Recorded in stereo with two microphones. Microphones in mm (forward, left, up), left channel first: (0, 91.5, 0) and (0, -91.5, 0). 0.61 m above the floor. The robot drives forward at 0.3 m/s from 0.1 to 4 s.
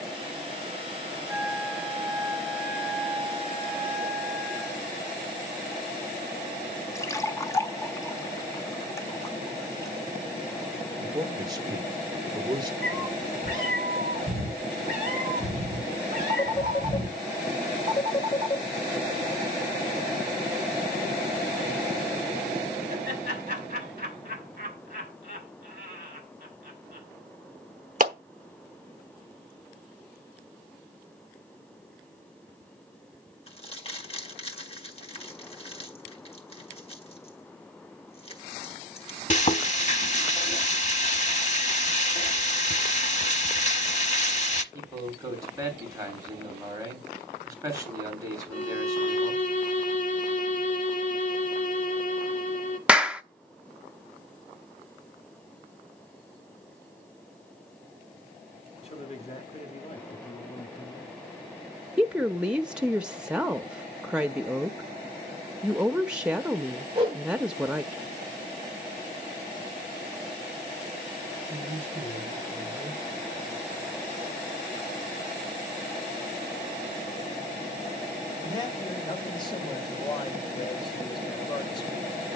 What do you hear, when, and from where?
1.3 s a flute: 10° right (ahead or behind), 0.5 m; by 4.9 s 5° right (ahead or behind), 1.3 m
7.0 s a splash: 15° left (ahead or behind), 0.5 m
11.0 s a man speaking: 25° right (ahead or behind), 2.5 m
12.8 s a cat meowing: 45° right (ahead or behind), 7 m
16.3 s a phone ringing: 30° left (ahead or behind), 1.9 m
22.9 s laughter: 50° right (ahead or behind), 3.5 m
28.0 s a clap: 45° right (ahead or behind), 1.0 m
33.5 s crumpling: 35° left (ahead or behind), 1.7 m
39.3 s frying: 40° left (ahead or behind), 0.8 m
44.7 s a man speaking: 20° right (ahead or behind), 3 m
48.5 s a violin: 45° left (ahead or behind), 1.7 m
52.9 s a clap: 5° right (ahead or behind), 0.7 m
58.8 s a man speaking: 35° left (ahead or behind), 1.2 m
62.0 s a woman speaking: 5° right (ahead or behind), 0.5 m
67.0 s a whoosh: 30° right (ahead or behind), 2.5 m
71.4 s a man speaking: 40° right (ahead or behind), 5.5 m
78.4 s a man speaking: 25° left (ahead or behind), 2 m